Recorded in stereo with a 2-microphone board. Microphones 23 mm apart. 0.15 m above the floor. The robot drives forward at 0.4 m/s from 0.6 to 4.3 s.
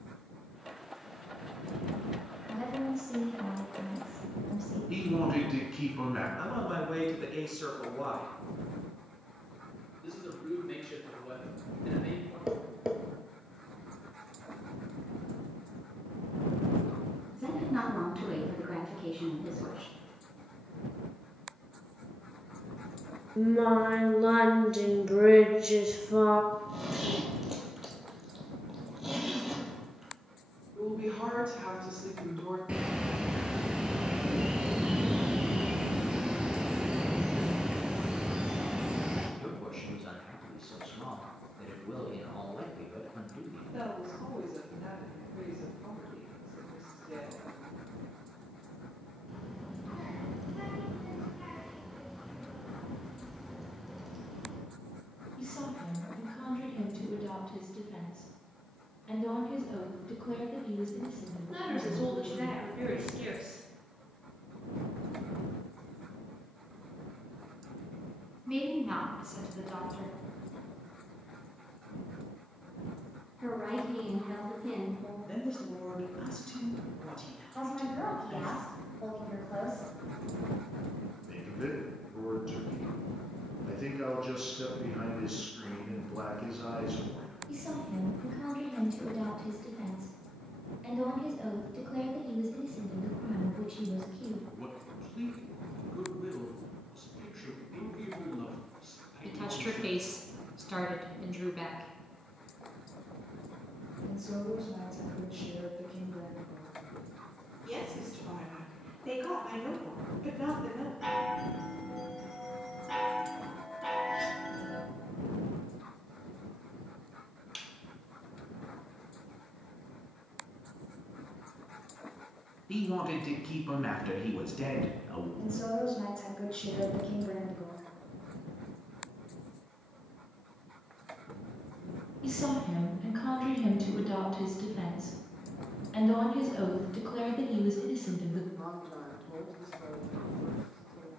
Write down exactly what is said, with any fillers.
I don't see how, thanks. Merci. He wanted to keep on that. I'm on my way to the A Circle. Why? This is a rude makeshift of a weapon, and a main point. Zen had not long to wait for the gratification of his wish. My London Bridge is fucked. It will be hard to have to sleep indoors. Your portion was unhappily so small that it will, in all likelihood, undo thee. Bell was always a fanatic in praise of poverty, said Missus Dale. He sought him and conjured him to adopt his defense, and on his oath declared that he was innocent of the letters as old as that are very scarce. Maybe not, said the doctor. Her right hand held the pin. Then the Lord asked him what he had. How's my girl? He asked, holding her close. Think of it, roared Turkey. I think I'll just step behind his screen and black his eyes for him. He sought him and conjured him to adopt his defense, and on his oath declared that he was innocent of the crime of which he was accused. What complete goodwill was a picture of enviable loveliness. It touched her face, started, and drew back. And so those nights I couldn't share became grandpa. Yes, Mister Barlock. They got my notebook, but not the note. He wanted to keep him after he was dead. Oh. And so those nights I could share became grandpa. He sought him and conjured him to adopt his defense, and on his oath declared that he was innocent of the... Mom John told his brother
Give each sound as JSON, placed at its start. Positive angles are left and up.
{"t": 2.5, "sound": "a woman speaking", "side_deg": -30, "distance_m": 1.5}
{"t": 4.9, "sound": "a man speaking", "side_deg": -25, "distance_m": 1.3}
{"t": 6.4, "sound": "a man speaking", "side_deg": -10, "distance_m": 1.6}
{"t": 10.0, "sound": "a man speaking", "side_deg": 30, "distance_m": 3.0}
{"t": 12.5, "sound": "tapping", "side_deg": -35, "distance_m": 0.8}
{"t": 17.4, "sound": "a woman speaking", "side_deg": -30, "distance_m": 1.3}
{"t": 23.4, "sound": "singing", "side_deg": -30, "distance_m": 0.6}
{"t": 26.5, "sound": "a zipper", "side_deg": -15, "distance_m": 1.2}
{"t": 30.8, "sound": "a woman speaking", "side_deg": -70, "distance_m": 3.0}
{"t": 32.7, "sound": "a bird", "side_deg": -60, "distance_m": 0.9}
{"t": 39.4, "sound": "a man speaking", "side_deg": 20, "distance_m": 1.1}
{"t": 43.7, "sound": "a woman speaking", "side_deg": -45, "distance_m": 2.5}
{"t": 49.3, "sound": "a child speaking", "side_deg": -5, "distance_m": 1.2}
{"t": 55.4, "sound": "a woman speaking", "side_deg": 45, "distance_m": 2.0}
{"t": 61.5, "sound": "a woman speaking", "side_deg": -50, "distance_m": 2.0}
{"t": 68.5, "sound": "a woman speaking", "side_deg": -30, "distance_m": 1.7}
{"t": 73.4, "sound": "a woman speaking", "side_deg": -40, "distance_m": 3.0}
{"t": 75.2, "sound": "a woman speaking", "side_deg": 30, "distance_m": 2.0}
{"t": 77.5, "sound": "a woman speaking", "side_deg": 30, "distance_m": 3.0}
{"t": 81.3, "sound": "a man speaking", "side_deg": -20, "distance_m": 1.3}
{"t": 87.5, "sound": "a woman speaking", "side_deg": -30, "distance_m": 2.5}
{"t": 94.5, "sound": "a man speaking", "side_deg": 10, "distance_m": 1.4}
{"t": 99.2, "sound": "a woman speaking", "side_deg": -5, "distance_m": 1.1}
{"t": 104.0, "sound": "a woman speaking", "side_deg": -15, "distance_m": 1.1}
{"t": 107.7, "sound": "a woman speaking", "side_deg": -20, "distance_m": 1.8}
{"t": 111.0, "sound": "a chime", "side_deg": -10, "distance_m": 2.5}
{"t": 117.5, "sound": "a snare drum", "side_deg": 0, "distance_m": 0.8}
{"t": 122.7, "sound": "a man speaking", "side_deg": 30, "distance_m": 1.2}
{"t": 125.4, "sound": "a woman speaking", "side_deg": 50, "distance_m": 1.6}
{"t": 132.2, "sound": "a woman speaking", "side_deg": 30, "distance_m": 1.9}
{"t": 138.6, "sound": "a man speaking", "side_deg": -20, "distance_m": 1.2}